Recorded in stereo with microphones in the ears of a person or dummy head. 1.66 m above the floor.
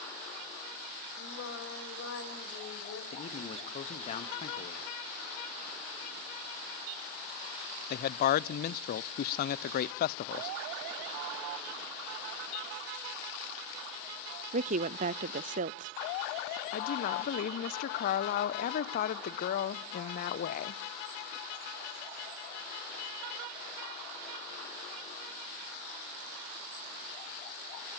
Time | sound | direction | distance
1.2 | singing | 75° left (ahead or behind) | 4 m
3.1 | a man speaking | 40° left (ahead or behind) | 2 m
7.9 | a man speaking | 55° left (ahead or behind) | 0.6 m
14.5 | a woman speaking | 40° right (ahead or behind) | 0.5 m
16.7 | a woman speaking | 50° left (ahead or behind) | 1.0 m